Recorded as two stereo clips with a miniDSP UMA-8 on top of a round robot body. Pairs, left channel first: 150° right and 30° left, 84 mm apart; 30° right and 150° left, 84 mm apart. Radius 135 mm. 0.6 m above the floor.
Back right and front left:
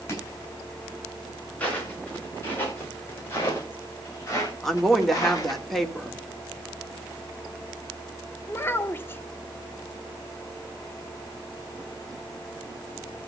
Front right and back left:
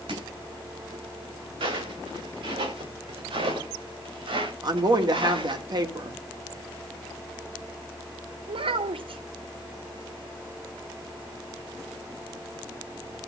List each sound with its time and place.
0.1 s chopping: 155° left, 9.5 m
1.6 s footsteps: 135° left, 6.5 m; by 5.6 s 160° left, 10.5 m
4.6 s a woman speaking: 125° left, 2 m
8.5 s a child speaking: 145° left, 0.9 m